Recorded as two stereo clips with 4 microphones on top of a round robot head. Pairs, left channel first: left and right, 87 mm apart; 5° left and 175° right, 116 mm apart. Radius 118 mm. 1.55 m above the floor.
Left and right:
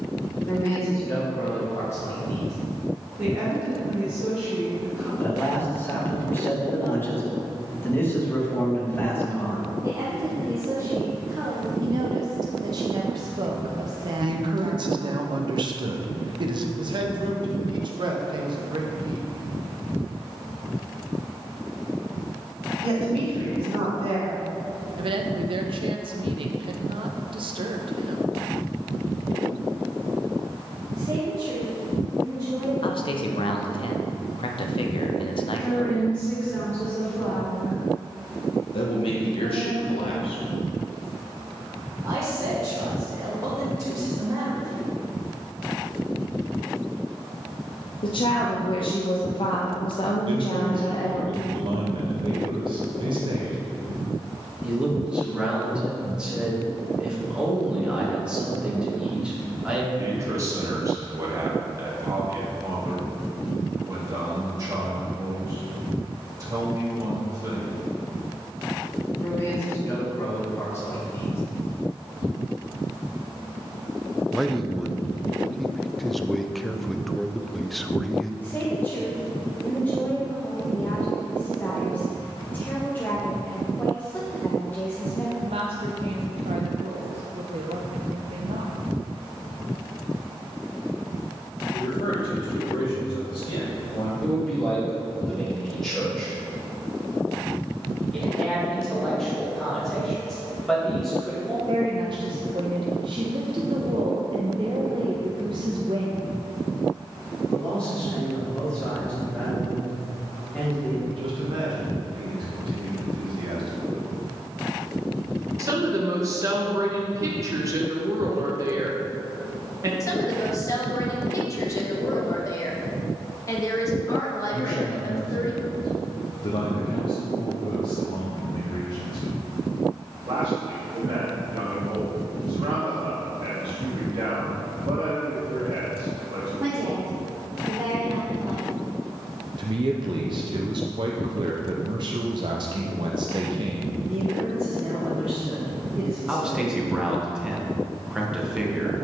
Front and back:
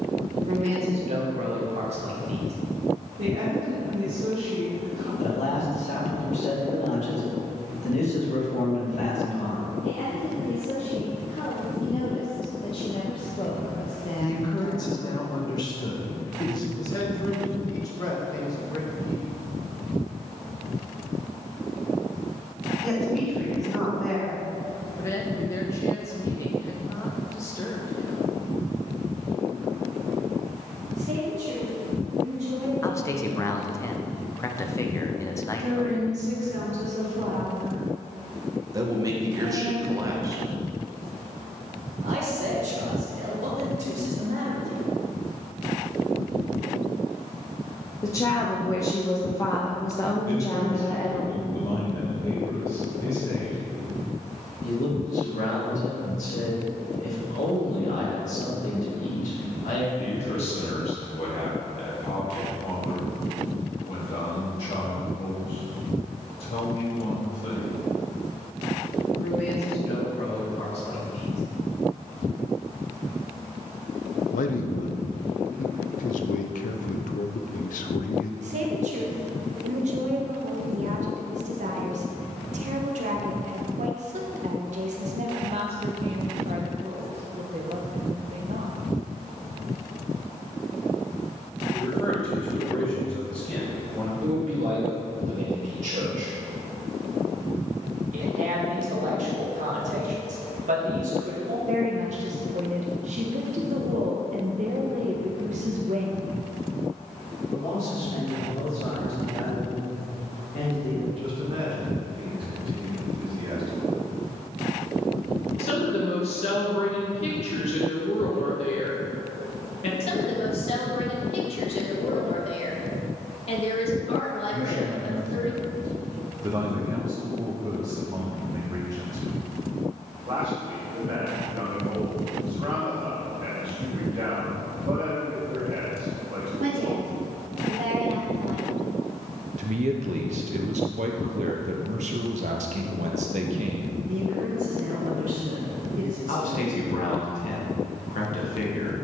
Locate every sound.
0.5 s a man speaking: 155° left, 1.8 m
3.2 s a woman speaking: 155° right, 3 m
5.2 s a man speaking: 25° left, 2 m
9.8 s a woman speaking: 30° right, 1.4 m
11.8 s a woman speaking: 55° right, 0.5 m
14.2 s a man speaking: 55° right, 1.1 m
16.8 s a man speaking: 60° right, 1.7 m
22.8 s a woman speaking: 85° right, 3 m
25.0 s a woman speaking: 65° right, 1.0 m
30.9 s a woman speaking: 150° right, 3.5 m
32.8 s a man speaking: 70° left, 1.0 m
35.6 s a woman speaking: 165° left, 3 m
38.7 s a man speaking: 120° left, 1.3 m
42.0 s a man speaking: 150° right, 2.5 m
48.0 s a woman speaking: 65° left, 1.0 m
50.2 s a man speaking: 65° right, 2.5 m
54.6 s a man speaking: 10° right, 3 m
60.0 s a man speaking: 35° right, 2.5 m
62.6 s a man speaking: 35° right, 2.5 m
69.2 s a man speaking: 30° left, 2.5 m
74.3 s a man speaking: straight ahead, 0.6 m
78.4 s a woman speaking: 165° left, 1.2 m
85.4 s a woman speaking: 130° right, 0.8 m
91.7 s a man speaking: 60° left, 2.5 m
94.2 s a man speaking: 175° left, 3.5 m
98.1 s a man speaking: 175° left, 2 m
101.7 s a woman speaking: 140° right, 0.9 m
107.5 s a man speaking: 15° left, 3.5 m
111.2 s a man speaking: 130° right, 1.6 m
115.6 s a woman speaking: 35° right, 1.4 m
120.0 s a woman speaking: 35° left, 1.9 m
124.5 s a man speaking: 125° left, 1.2 m
130.3 s a man speaking: 130° right, 3 m
136.6 s a woman speaking: 160° right, 1.2 m
139.6 s a man speaking: 140° right, 0.6 m
144.1 s a man speaking: 170° right, 1.2 m
146.3 s a man speaking: 10° right, 1.7 m